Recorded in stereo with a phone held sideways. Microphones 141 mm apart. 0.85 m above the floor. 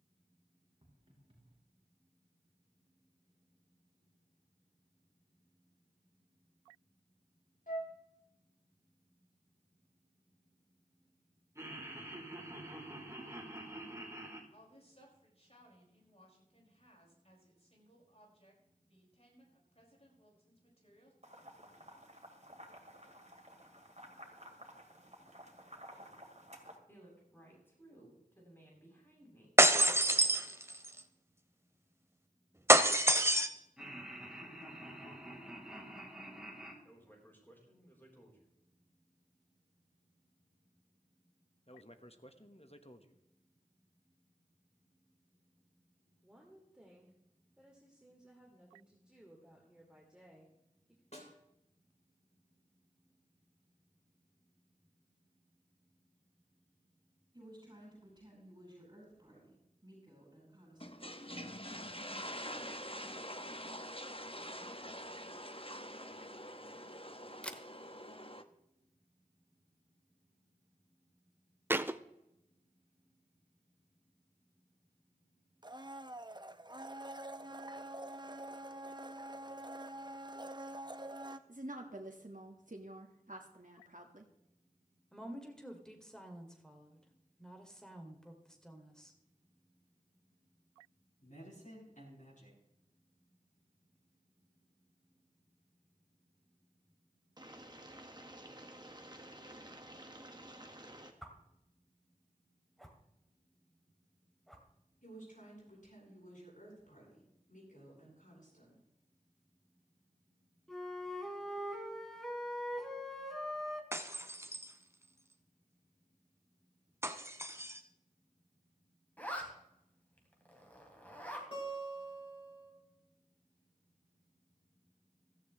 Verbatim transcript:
All this suffrage shouting in Washington has as its single object the attainment of President Wilson's materials. They looked right through to the man behind me. That was my first question, as I told you. That was my first question, as I told you. One would think that as he seems to have nothing to do about here by day, he could... He was trying to pretend he was your Earth party, Miko and Constance. Is it not bellissimo, Signor? Asked the man proudly. A moment or two of deep silence followed. Not a sound broke the stillness. Medicine and magic. He was trying to pretend he was your Earth party, Miko and Constance.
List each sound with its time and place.
0.8 s footsteps: 40° right (ahead or behind), 4 m
7.7 s a flute: 75° left (ahead or behind), 2.5 m
11.6 s laughter: 20° right (ahead or behind), 3.5 m
14.5 s a woman speaking: 45° left (ahead or behind), 5 m
21.2 s boiling: 50° right (ahead or behind), 2 m
26.9 s a woman speaking: 15° left (ahead or behind), 7.5 m
29.6 s breaking glass: 20° right (ahead or behind), 0.9 m
33.8 s laughter: 5° right (ahead or behind), 4 m
36.8 s a man speaking: 15° left (ahead or behind), 4 m
41.7 s a man speaking: 45° left (ahead or behind), 1.1 m
46.2 s a woman speaking: 5° right (ahead or behind), 2.5 m
51.1 s a snare drum: 50° left (ahead or behind), 3.5 m
57.3 s a woman speaking: 30° right (ahead or behind), 9 m
60.8 s a toilet flushing: 40° left (ahead or behind), 0.8 m
67.4 s a camera shutter: 10° left (ahead or behind), 0.8 m
71.7 s a thud: 15° right (ahead or behind), 0.5 m
75.6 s a blender: 30° right (ahead or behind), 0.7 m
81.5 s a woman speaking: 65° right (ahead or behind), 1.5 m
85.1 s a woman speaking: 5° left (ahead or behind), 2.5 m
91.2 s a man speaking: 65° left (ahead or behind), 8 m
97.4 s boiling: 30° right (ahead or behind), 1.4 m
101.2 s a whoosh: centre (ahead or behind), 2.5 m
105.0 s a woman speaking: 65° left (ahead or behind), 9 m
110.7 s a flute: centre (ahead or behind), 1.9 m
113.9 s breaking glass: 20° right (ahead or behind), 1.0 m
119.2 s a zipper: 10° left (ahead or behind), 3.5 m
121.5 s a guitar: 40° left (ahead or behind), 6 m